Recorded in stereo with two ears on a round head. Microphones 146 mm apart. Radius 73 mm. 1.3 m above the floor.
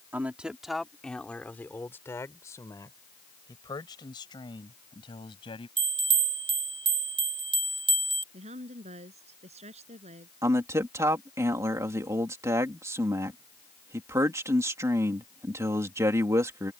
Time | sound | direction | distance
0.1 | a man speaking | 10° right (ahead or behind) | ?
5.8 | a bell | 30° right (ahead or behind) | ?
8.3 | a woman speaking | 40° right (ahead or behind) | ?
10.4 | a man speaking | 20° right (ahead or behind) | ?